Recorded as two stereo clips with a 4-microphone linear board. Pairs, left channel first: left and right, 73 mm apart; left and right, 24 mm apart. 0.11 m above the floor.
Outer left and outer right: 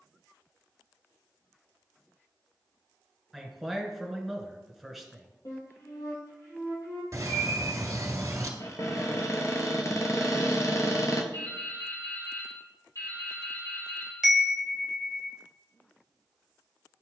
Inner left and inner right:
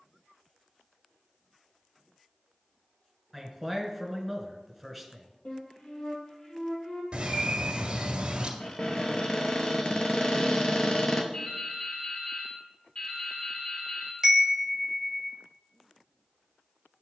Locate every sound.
3.3 s a man speaking: centre (ahead or behind), 1.2 m
5.5 s a flute: 50° left (ahead or behind), 1.8 m
7.1 s a bird: 50° right (ahead or behind), 1.4 m
8.6 s a cupboard door: 45° left (ahead or behind), 0.9 m
11.3 s dripping: 45° left (ahead or behind), 3 m
14.2 s a chime: 5° right (ahead or behind), 1.3 m